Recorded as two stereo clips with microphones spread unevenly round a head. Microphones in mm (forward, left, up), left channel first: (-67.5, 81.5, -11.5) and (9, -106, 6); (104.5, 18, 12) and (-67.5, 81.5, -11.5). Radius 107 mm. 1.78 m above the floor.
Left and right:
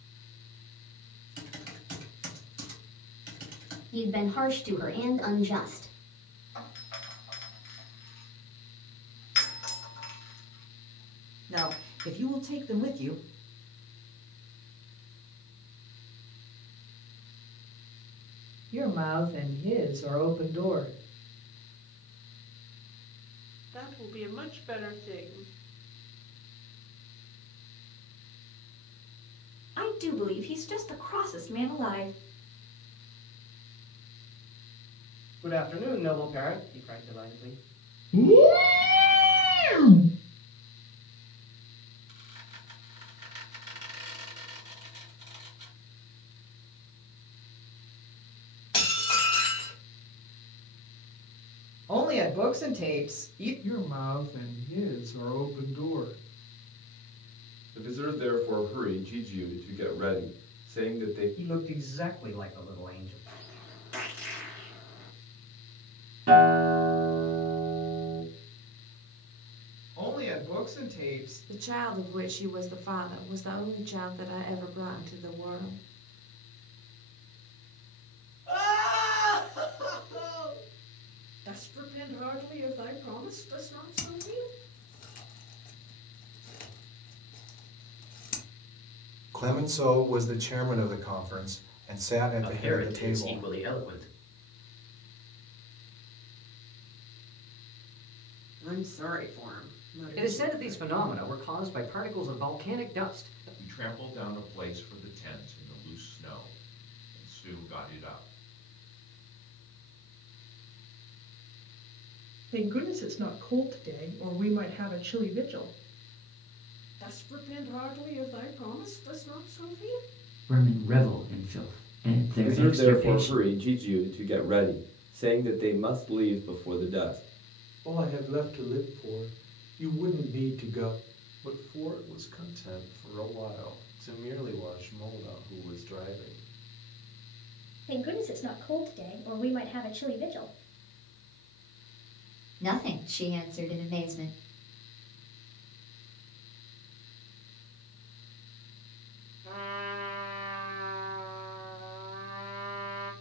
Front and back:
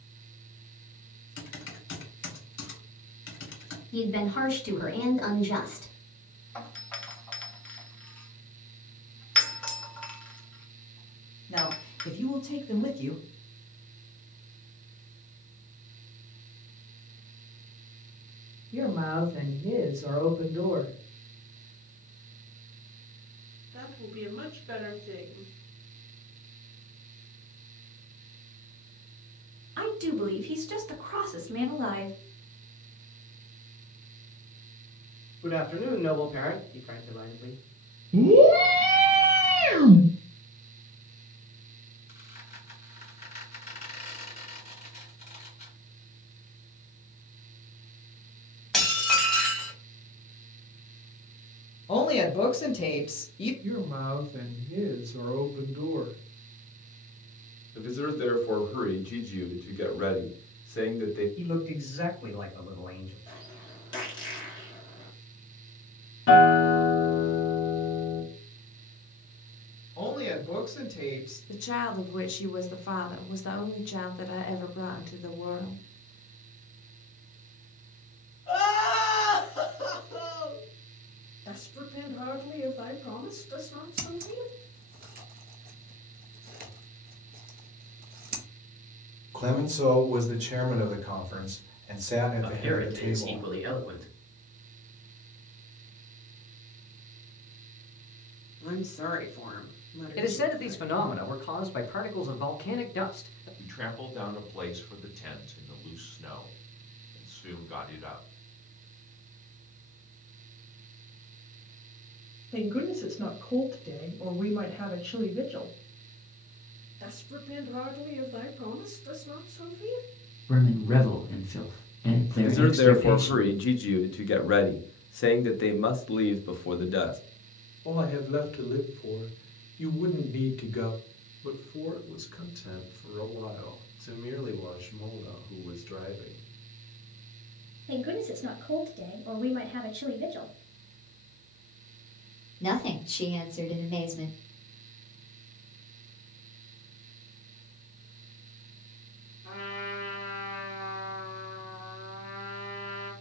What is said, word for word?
You've been harsh to her and unjust. Now, if you will take them with you... Your mouth and his are open doors. That will be a much better thing. I do believe he's just the crossest man alive. Good afternoon, noble parent, he cried delightedly. Only at books and tapes. Eat. Your mouth and his are open doors. The visitors therefore hurried Jijiu to get ready, saying that they... He looked exactly like a little angel. Only at books and tapes. The child of which he was the father was the only child that I ever brought into the world. Dost repent heartily of thy promise? Dost not, Sylvia? Clemenceau was the chairman of the conference and sat at the head of the table. A parrot is equally eloquent. I'm sorry for him. It is said that these phenomena were caused by particles of volcanic dust. We trampled down a place for the tent in the loose snow, and soon got it up. Thank goodness it's not cold today, or we might have a chilly vigil. Dost repent heartily of thy promise, dost not, Sophia? Vermin revel in filth, and their visitors therefore hurried Jijiu to get ready, saying that they must leave before the dusk. All I have left to live for, you wouldn't need to go. But Ford was content for a while to merely watch Mona, who was driving. Thank goodness it's not cold today, or we might have a chilly vigil. Nothing, she answered in amazement.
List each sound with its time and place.
1.4 s typing on a keyboard: 15° right, 1.4 m
3.9 s a woman speaking: 5° left, 1.3 m
6.5 s a doorbell: 65° left, 0.6 m
11.5 s a man speaking: 80° right, 0.8 m
18.7 s a man speaking: 120° right, 0.6 m
23.7 s a woman speaking: 150° right, 0.8 m
29.8 s a woman speaking: 165° left, 0.9 m
35.4 s a man speaking: 25° left, 1.3 m
38.1 s a scream: 115° left, 0.6 m
42.1 s a squeak: 15° right, 1.9 m
48.7 s dishes clattering: 55° left, 1.0 m
51.9 s a woman speaking: 5° left, 0.5 m
53.6 s a man speaking: 130° left, 0.8 m
57.8 s a man speaking: 5° right, 1.3 m
61.4 s a man speaking: 30° left, 1.4 m
63.3 s a bird: 30° left, 1.3 m
66.3 s a guitar: 15° right, 1.2 m
70.0 s a woman speaking: 45° left, 1.6 m
71.5 s a woman speaking: 35° right, 0.5 m
78.5 s crying: 35° left, 1.5 m
81.5 s a woman speaking: 75° right, 0.8 m
84.0 s scissors: 145° left, 0.6 m
89.3 s a man speaking: 140° right, 0.9 m
92.4 s a man speaking: 145° left, 1.2 m
98.6 s a woman speaking: 15° left, 1.1 m
100.2 s a man speaking: 30° right, 0.6 m
103.6 s a man speaking: 65° left, 1.2 m
112.5 s a woman speaking: 110° right, 0.7 m
117.0 s a woman speaking: 145° left, 0.7 m
120.5 s a man speaking: 5° right, 0.6 m
122.4 s a man speaking: straight ahead, 0.6 m
127.8 s a man speaking: 10° left, 1.0 m
131.4 s a man speaking: 20° right, 1.4 m
137.9 s a woman speaking: 160° left, 0.8 m
142.6 s a woman speaking: 25° left, 1.0 m
149.4 s a trumpet: 25° right, 1.3 m